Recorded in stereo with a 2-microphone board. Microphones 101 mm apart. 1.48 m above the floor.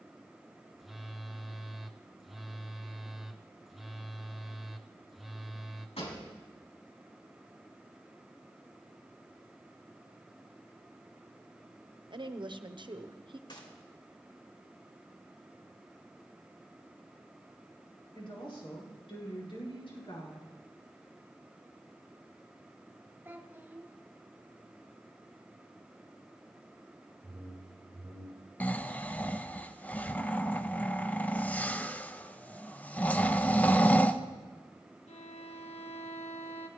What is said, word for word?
An Englishman too. He and also do your duty to God.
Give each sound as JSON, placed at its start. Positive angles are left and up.
{"t": 0.8, "sound": "a phone buzzing", "side_deg": 0, "distance_m": 0.7}
{"t": 6.0, "sound": "a pop", "side_deg": 80, "distance_m": 4.5}
{"t": 12.1, "sound": "a woman speaking", "side_deg": -50, "distance_m": 0.9}
{"t": 13.5, "sound": "a gunshot", "side_deg": 50, "distance_m": 2.5}
{"t": 18.1, "sound": "a woman speaking", "side_deg": 60, "distance_m": 5.5}
{"t": 23.2, "sound": "a child speaking", "side_deg": -20, "distance_m": 1.2}
{"t": 27.2, "sound": "a whoosh", "side_deg": -20, "distance_m": 2.0}
{"t": 28.6, "sound": "snoring", "side_deg": 15, "distance_m": 0.6}
{"t": 35.1, "sound": "a violin", "side_deg": 80, "distance_m": 1.4}